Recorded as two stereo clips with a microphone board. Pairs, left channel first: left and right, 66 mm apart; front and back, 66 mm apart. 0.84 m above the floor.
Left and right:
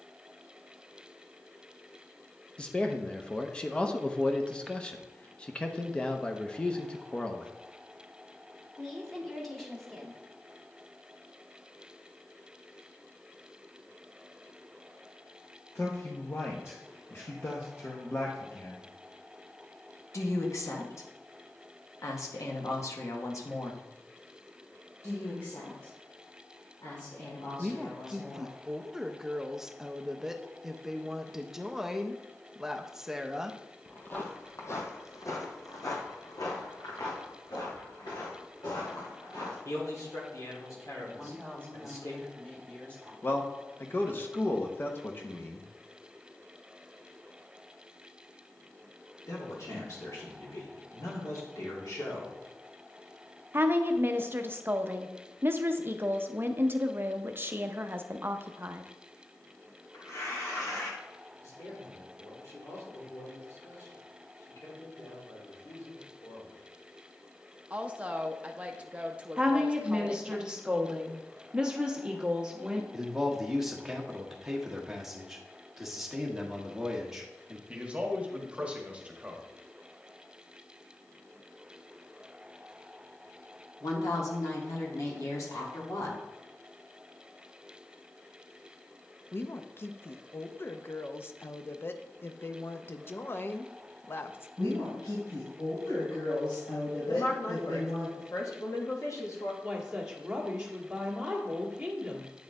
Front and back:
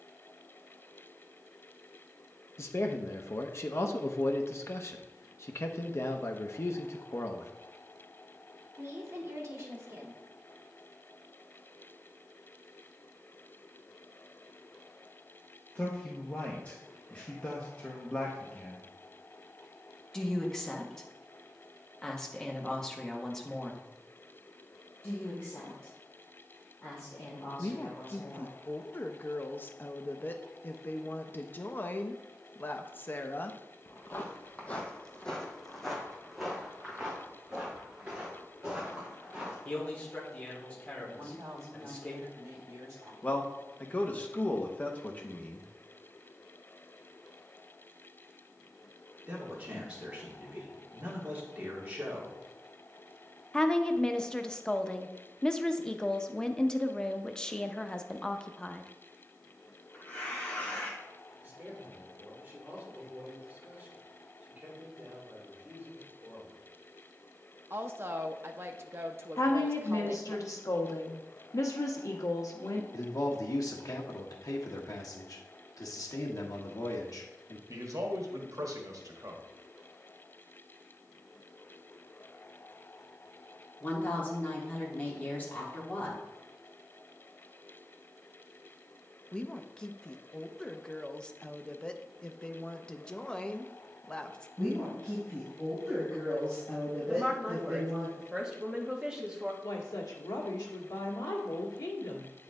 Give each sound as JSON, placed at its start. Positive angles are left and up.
{"t": 2.6, "sound": "a man speaking", "azimuth_deg": 20, "distance_m": 0.7}
{"t": 8.8, "sound": "a woman speaking", "azimuth_deg": 175, "distance_m": 1.4}
{"t": 15.8, "sound": "a man speaking", "azimuth_deg": 60, "distance_m": 0.9}
{"t": 20.1, "sound": "a woman speaking", "azimuth_deg": 80, "distance_m": 1.1}
{"t": 25.0, "sound": "a woman speaking", "azimuth_deg": 70, "distance_m": 2.5}
{"t": 27.6, "sound": "a woman speaking", "azimuth_deg": -15, "distance_m": 0.5}
{"t": 33.9, "sound": "footsteps", "azimuth_deg": 35, "distance_m": 1.2}
{"t": 39.6, "sound": "a man speaking", "azimuth_deg": 65, "distance_m": 2.0}
{"t": 41.1, "sound": "a woman speaking", "azimuth_deg": 155, "distance_m": 2.0}
{"t": 43.2, "sound": "a man speaking", "azimuth_deg": 50, "distance_m": 0.9}
{"t": 49.3, "sound": "a man speaking", "azimuth_deg": 115, "distance_m": 1.9}
{"t": 53.5, "sound": "a woman speaking", "azimuth_deg": -70, "distance_m": 0.6}
{"t": 59.9, "sound": "tearing paper", "azimuth_deg": 65, "distance_m": 2.5}
{"t": 61.4, "sound": "a man speaking", "azimuth_deg": 120, "distance_m": 2.5}
{"t": 67.7, "sound": "a woman speaking", "azimuth_deg": -150, "distance_m": 0.6}
{"t": 69.4, "sound": "a woman speaking", "azimuth_deg": -15, "distance_m": 1.2}
{"t": 72.9, "sound": "a man speaking", "azimuth_deg": -5, "distance_m": 1.4}
{"t": 77.7, "sound": "a man speaking", "azimuth_deg": -160, "distance_m": 1.2}
{"t": 83.8, "sound": "a woman speaking", "azimuth_deg": 60, "distance_m": 1.6}
{"t": 89.3, "sound": "a woman speaking", "azimuth_deg": 65, "distance_m": 0.5}
{"t": 94.6, "sound": "a woman speaking", "azimuth_deg": 80, "distance_m": 3.0}
{"t": 97.1, "sound": "a woman speaking", "azimuth_deg": 105, "distance_m": 1.3}
{"t": 99.6, "sound": "a woman speaking", "azimuth_deg": -15, "distance_m": 1.7}